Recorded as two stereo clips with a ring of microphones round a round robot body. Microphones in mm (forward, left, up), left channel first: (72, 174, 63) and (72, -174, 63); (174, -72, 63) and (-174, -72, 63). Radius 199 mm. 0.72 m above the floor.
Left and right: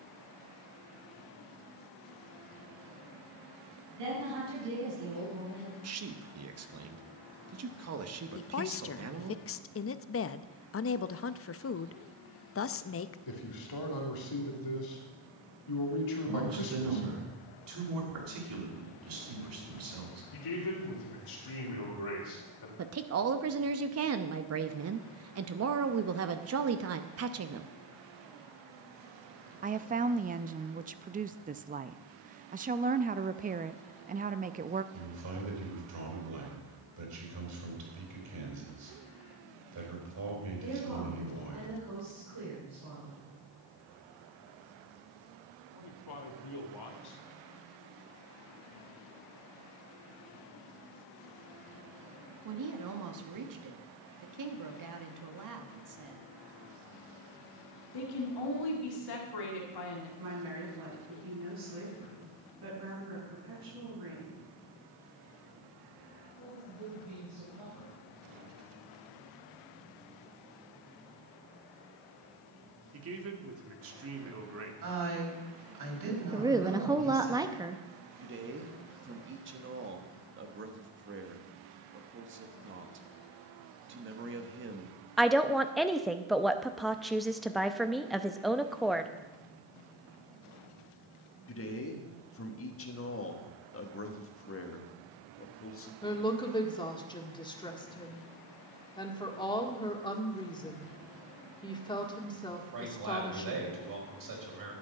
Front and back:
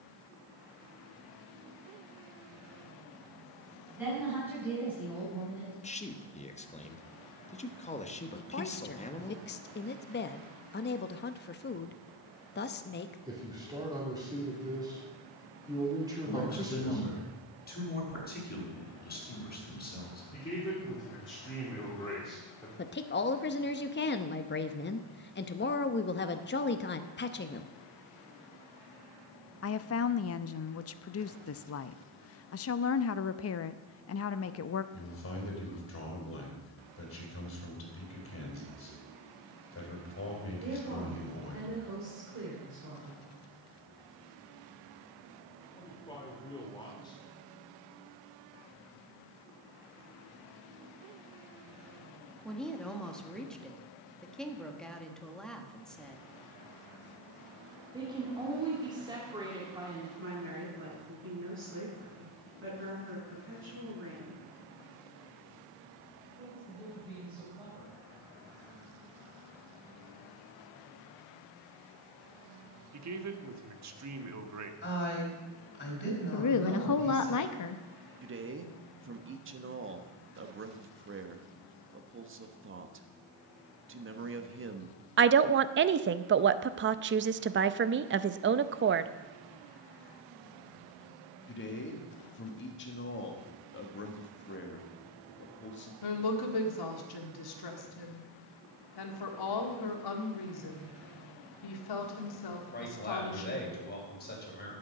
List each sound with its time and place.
4.0 s a woman speaking: 95° right, 6.5 m
5.8 s a man speaking: 65° right, 1.2 m
8.3 s a woman speaking: 50° left, 0.6 m
13.3 s a man speaking: 100° left, 2.5 m
16.2 s a man speaking: 65° right, 5.5 m
20.3 s a man speaking: 75° left, 2.5 m
22.8 s a woman speaking: 55° right, 0.8 m
29.6 s a woman speaking: 30° right, 0.5 m
34.9 s a man speaking: 50° right, 4.5 m
40.6 s a woman speaking: 130° right, 3.5 m
45.7 s a man speaking: 80° left, 2 m
52.5 s a woman speaking: 90° right, 1.7 m
57.9 s a woman speaking: 100° left, 1.8 m
60.2 s a woman speaking: 125° right, 7.5 m
66.4 s a woman speaking: 105° right, 4 m
72.9 s a man speaking: 140° right, 1.5 m
74.8 s a woman speaking: 60° right, 4.5 m
76.3 s a woman speaking: 10° right, 0.8 m
78.2 s a man speaking: 135° right, 1.2 m
85.2 s a woman speaking: straight behind, 0.5 m
91.5 s a man speaking: 50° left, 1.6 m
96.0 s a woman speaking: 15° left, 1.8 m
102.7 s a man speaking: 60° right, 4.5 m